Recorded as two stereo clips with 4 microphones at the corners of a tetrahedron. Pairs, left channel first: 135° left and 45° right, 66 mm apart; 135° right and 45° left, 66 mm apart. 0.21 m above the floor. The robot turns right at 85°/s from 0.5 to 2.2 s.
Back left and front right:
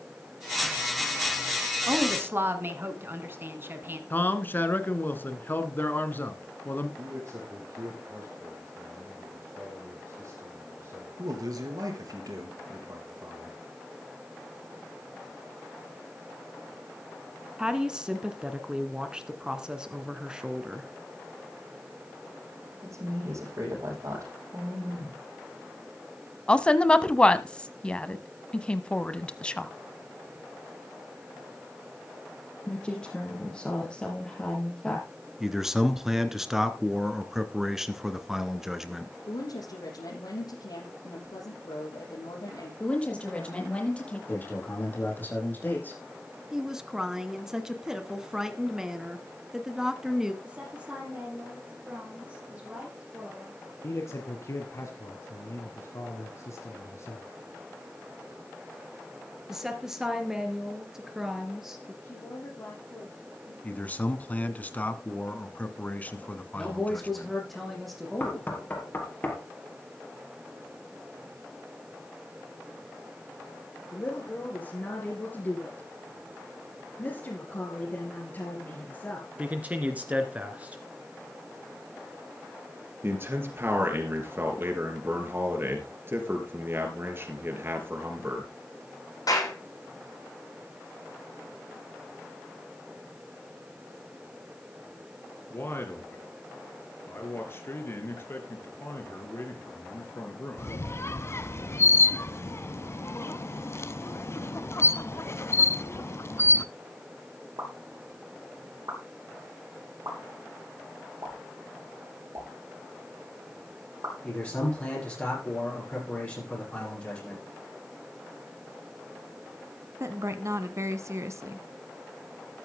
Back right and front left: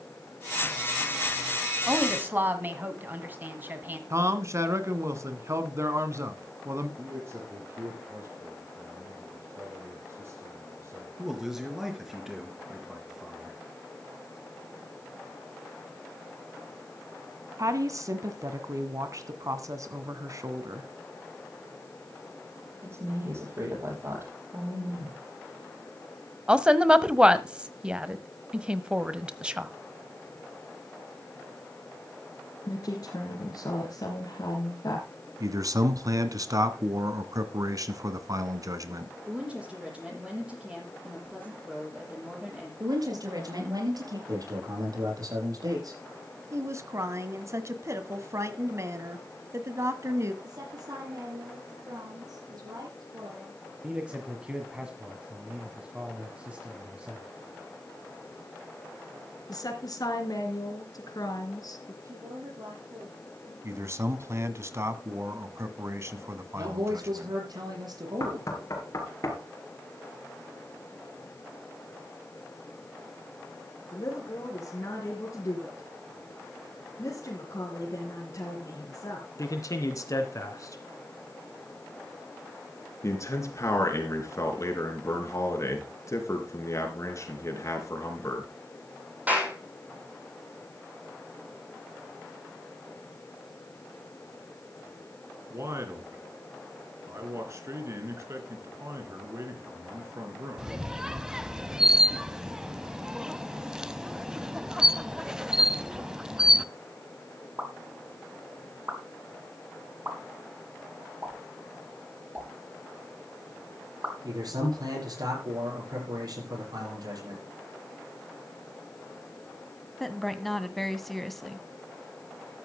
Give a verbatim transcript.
Only the Slav may hope to understand Chopin. Tom, Shadrach, and Wilson held their arms up. Well, the... You will lose your life if you do, replied the father. Hattie sympathetically watched the process over her shoulder. It's me he's afraid of, I thought. Um, I'll send them up at once, he added, and came forward into the shop. Richie turned and saw that someone had in fact either some plan to stop war or preparation for the final judgment. The Winchester Regiment went into camp in Unpleasant Grove at the northern end. The Winchester Regiment went into camp. They're still common throughout the southern states. He was crying in such a pitiful, frightened manner that the doctor knew. Set aside and bronze is right for Felix had procured passports from the of his father's sister and himself. To set the sign manual to crimes. Either some plan to stop war or preparation for the final judgment. No voice was heard telling us to hold. The little girl was not able to do it. Mister Macaulay then untied me himself. He continued steadfast. The intense power Amory felt later in Burn Holiday differed from the admiration he had had for Humber. Wide open. I walked straight in, expecting to find her waiting for me in the front room. Either some plan to stop war or preparation for the final judgment. Button-Bright nodded very seriously.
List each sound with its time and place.
1.9 s a woman speaking: 35° right, 2 m; by 4.0 s 5° right, 2 m
4.1 s a man speaking: 80° left, 1.7 m
7.0 s a man speaking: 5° right, 6 m
11.2 s a man speaking: 40° right, 4 m
17.6 s a woman speaking: 30° left, 1.9 m
22.8 s a woman speaking: 10° right, 8.5 m
26.5 s a woman speaking: 90° left, 1.1 m
32.7 s a woman speaking: 150° right, 3.5 m
35.4 s a man speaking: 35° left, 1.8 m
39.3 s a woman speaking: 120° left, 8 m
42.8 s a woman speaking: 60° left, 6 m
44.3 s a man speaking: 70° left, 7 m
46.5 s a woman speaking: 30° left, 1.7 m
50.4 s a woman speaking: 25° left, 6.5 m
53.8 s a man speaking: 115° left, 1.8 m
59.5 s a woman speaking: 130° right, 3.5 m
62.0 s a woman speaking: 80° left, 8.5 m
63.6 s a man speaking: 75° left, 1.8 m
66.5 s a man speaking: 45° left, 8 m
68.2 s knocking: 165° right, 4 m
73.9 s a woman speaking: 165° right, 3.5 m
79.4 s a man speaking: 110° right, 2.5 m
83.0 s a man speaking: 100° right, 4 m
89.3 s a clap: 110° left, 7.5 m
95.5 s a man speaking: 85° left, 3.5 m
100.6 s a squeak: 120° left, 0.7 m
107.6 s a pop: 15° right, 3.5 m
114.2 s a man speaking: 65° left, 9 m
120.0 s a woman speaking: 50° right, 1.5 m